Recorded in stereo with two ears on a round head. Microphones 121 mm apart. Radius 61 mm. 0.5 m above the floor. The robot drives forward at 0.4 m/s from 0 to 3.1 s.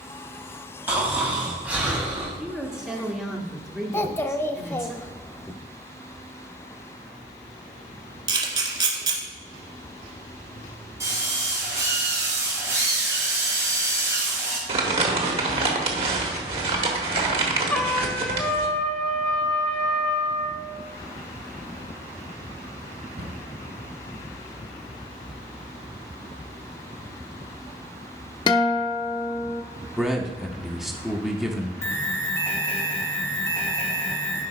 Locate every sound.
0.9 s snoring: 15° right (ahead or behind), 2.5 m; by 2.3 s 10° right (ahead or behind), 3 m
2.4 s a woman speaking: 5° right (ahead or behind), 1.1 m
3.9 s a child speaking: 20° left (ahead or behind), 0.5 m
8.3 s a camera shutter: 35° right (ahead or behind), 1.7 m
11.0 s a drill: 25° right (ahead or behind), 3 m
14.7 s crumpling: 45° right (ahead or behind), 1.1 m
17.7 s a trumpet: 10° left (ahead or behind), 0.9 m
23.2 s a cupboard door: 65° right (ahead or behind), 2 m
28.5 s a guitar: 35° left (ahead or behind), 0.5 m
30.0 s a man speaking: centre (ahead or behind), 0.8 m
31.8 s an alarm: 15° left (ahead or behind), 1.8 m